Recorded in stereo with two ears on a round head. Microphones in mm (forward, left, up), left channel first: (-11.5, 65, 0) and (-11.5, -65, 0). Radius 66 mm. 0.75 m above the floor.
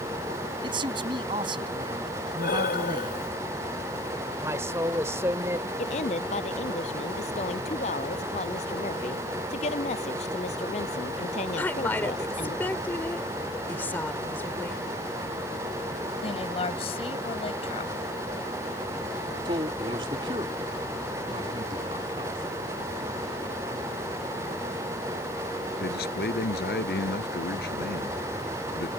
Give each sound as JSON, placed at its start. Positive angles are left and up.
{"t": 0.6, "sound": "a man speaking", "side_deg": -30}
{"t": 2.4, "sound": "breathing", "side_deg": 70}
{"t": 4.4, "sound": "a woman speaking", "side_deg": -20}
{"t": 5.8, "sound": "a woman speaking", "side_deg": 45}
{"t": 11.6, "sound": "a woman speaking", "side_deg": 15}
{"t": 16.2, "sound": "a woman speaking", "side_deg": 45}
{"t": 19.4, "sound": "a man speaking", "side_deg": -35}
{"t": 25.8, "sound": "a man speaking", "side_deg": 70}